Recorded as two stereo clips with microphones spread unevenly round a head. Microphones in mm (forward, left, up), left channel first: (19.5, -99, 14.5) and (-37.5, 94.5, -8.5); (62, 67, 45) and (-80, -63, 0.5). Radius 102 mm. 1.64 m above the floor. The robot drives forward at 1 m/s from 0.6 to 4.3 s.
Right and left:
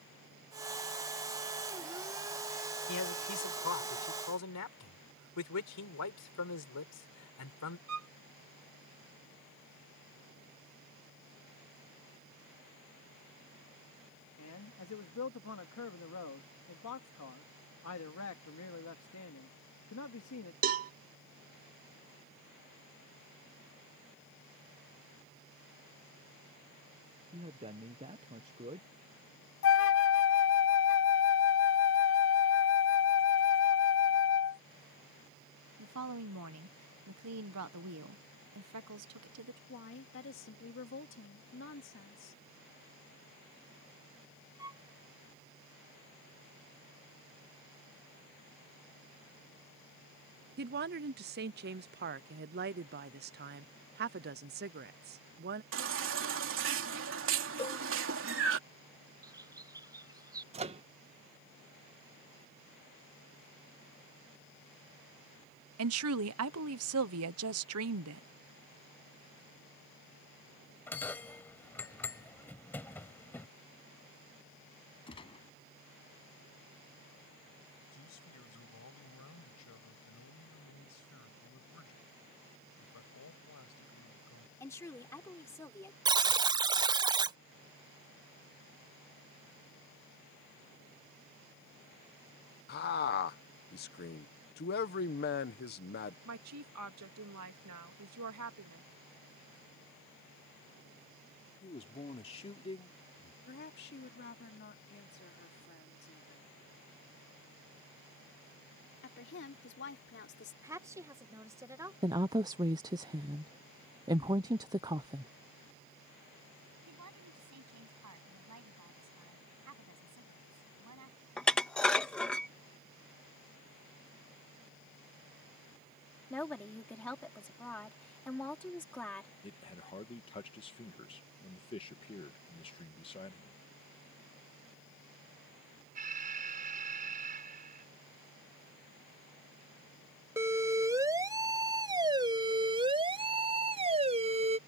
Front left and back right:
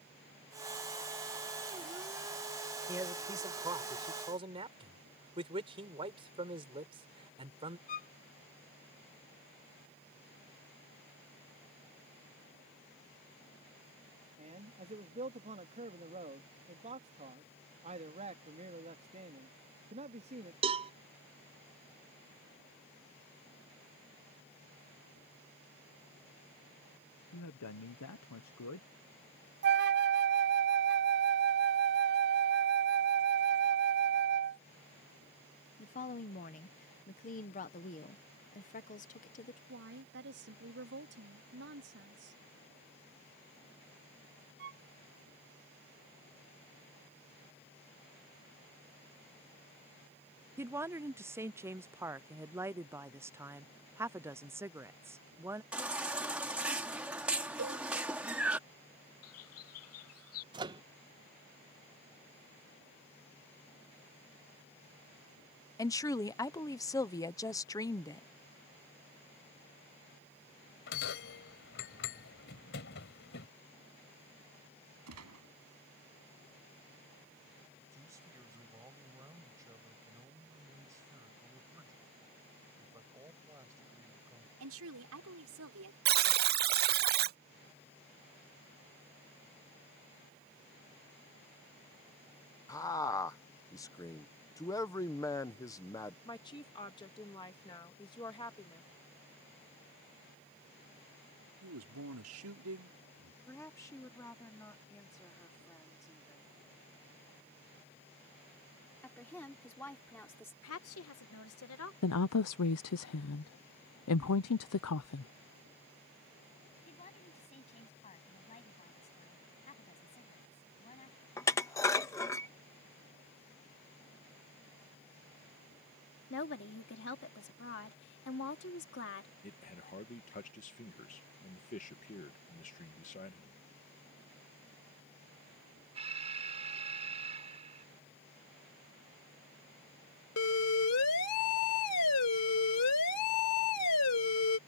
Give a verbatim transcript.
He has a piece of cloth which he calls a napkin, with which he wipes from his lips and from... And, as it was built upon a curve in the road, a boxcar, either wrecked or merely left standing, could not be seen at... You have done me that much good. The following morning, McLean brought the wheel, and Freckles took it to the... Why, that is simply revolting. Nonsense. He had wandered into Saint James Park and had lighted by this time half a dozen cigarettes. One... And truly, I believe Sylvia just dreamed it. And truly, I believe Sylvia... Ah! He screamed. To every man his mad... My chief object in life now is your happiness. He was born a shooting. Perhaps she would rather not answer her friends either. After him, his wife pronounced this. Perhaps she hasn't noticed it at all. And Athos raised his hand, and pointing to the coffin. He wandered into Saint James Park and had lighted by this time half a dozen cigarettes, one after... Nobody who could help it was abroad, and Walter was glad. It had hardly touched his fingers when the fish appeared in the stream beside him.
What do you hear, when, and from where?
2.9 s a man speaking: 60° right; by 7.8 s 70° right
7.9 s a violin: 85° left
14.4 s a man speaking: 75° right
20.6 s a cowbell: 155° left
27.3 s a man speaking: 45° left
29.6 s a flute: 95° right
35.8 s a woman speaking: 95° left
39.7 s a woman speaking: 100° right
44.6 s a violin: straight behind
50.6 s a woman speaking: 145° left
55.7 s a baby crying: 135° left
57.6 s a cowbell: 125° right
59.2 s a bird: 30° left
60.5 s a microwave: 150° left
65.8 s a woman speaking: 115° left
70.9 s a bell: 5° left
75.1 s a gunshot: 140° right
77.9 s a man speaking: 60° right
84.6 s a woman speaking: 150° right
86.0 s a buzzer: straight behind
92.7 s a man speaking: 30° right
96.2 s a woman speaking: 110° left
101.6 s a man speaking: 135° right
103.5 s a woman speaking: 30° right
109.0 s a woman speaking: 35° right
110.6 s a woman speaking: 30° left
112.0 s a woman speaking: 35° left
116.9 s a woman speaking: 100° left
121.4 s dishes clattering: straight ahead
126.3 s a woman speaking: 10° left
129.4 s a man speaking: 10° right
135.9 s an alarm: 160° left
140.4 s a siren: 25° left; by 144.6 s 45° left